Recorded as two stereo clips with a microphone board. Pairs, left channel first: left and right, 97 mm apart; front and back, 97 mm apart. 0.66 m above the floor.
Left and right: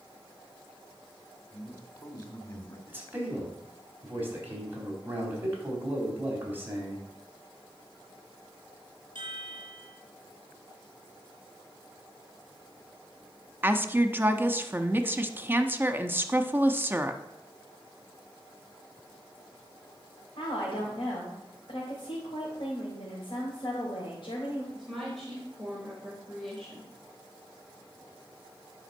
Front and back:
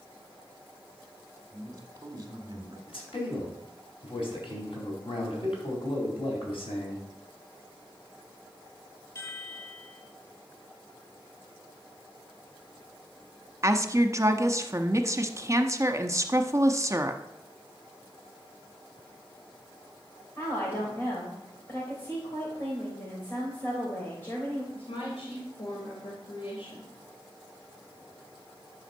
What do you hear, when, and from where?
1.5 s a man speaking: 135° left, 2.5 m
2.9 s a man speaking: 20° right, 4 m
9.2 s a chime: 55° right, 4.5 m
13.6 s a woman speaking: 145° right, 0.8 m
20.4 s a woman speaking: 70° left, 3 m
24.7 s a woman speaking: straight ahead, 3.5 m